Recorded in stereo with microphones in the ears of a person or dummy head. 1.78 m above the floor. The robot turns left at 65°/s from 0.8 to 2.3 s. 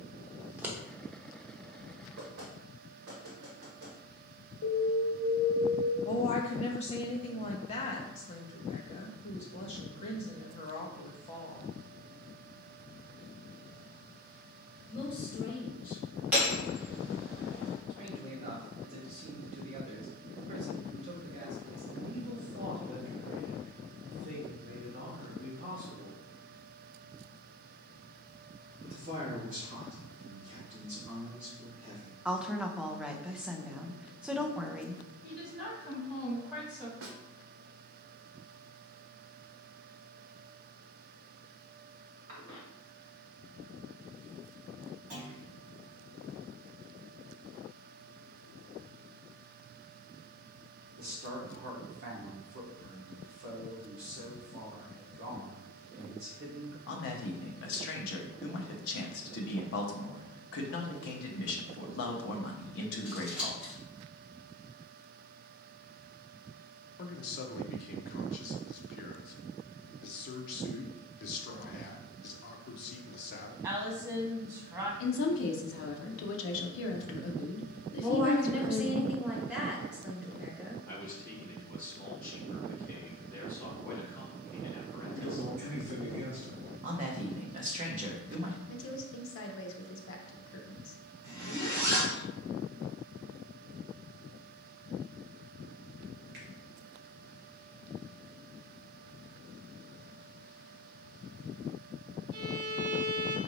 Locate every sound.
0.5 s scissors: 15° right (ahead or behind), 0.8 m
2.2 s knocking: 55° right (ahead or behind), 1.3 m; by 4.0 s 50° right (ahead or behind), 1.3 m
4.6 s an alarm: 65° left (ahead or behind), 1.3 m
6.0 s a woman speaking: 35° left (ahead or behind), 0.8 m
14.9 s a woman speaking: 30° left (ahead or behind), 1.4 m
16.3 s hammering: 5° right (ahead or behind), 1.6 m
17.9 s a man speaking: 30° right (ahead or behind), 0.7 m
21.9 s a man speaking: 40° right (ahead or behind), 2.0 m
28.8 s a man speaking: 35° right (ahead or behind), 1.8 m
32.2 s a woman speaking: centre (ahead or behind), 0.5 m
35.2 s a woman speaking: 5° left (ahead or behind), 1.5 m
37.0 s a snare drum: 65° right (ahead or behind), 0.6 m
42.3 s a cough: 40° right (ahead or behind), 1.9 m
45.1 s a clunk: 35° right (ahead or behind), 1.5 m
50.9 s a man speaking: 40° right (ahead or behind), 1.2 m
56.9 s a man speaking: 70° left (ahead or behind), 0.8 m
63.0 s scissors: centre (ahead or behind), 2.0 m
67.0 s a man speaking: 55° left (ahead or behind), 0.6 m
73.6 s a woman speaking: 20° right (ahead or behind), 1.1 m
75.0 s a woman speaking: 70° left (ahead or behind), 0.6 m
78.0 s a woman speaking: centre (ahead or behind), 1.2 m
80.9 s a man speaking: 15° left (ahead or behind), 1.6 m
85.1 s a man speaking: 45° right (ahead or behind), 2 m
86.8 s a man speaking: 35° right (ahead or behind), 0.8 m
88.7 s a woman speaking: 75° left (ahead or behind), 0.8 m
91.2 s a zipper: 50° right (ahead or behind), 1.2 m
96.3 s a finger snap: 55° right (ahead or behind), 0.8 m
102.3 s a violin: 55° right (ahead or behind), 0.9 m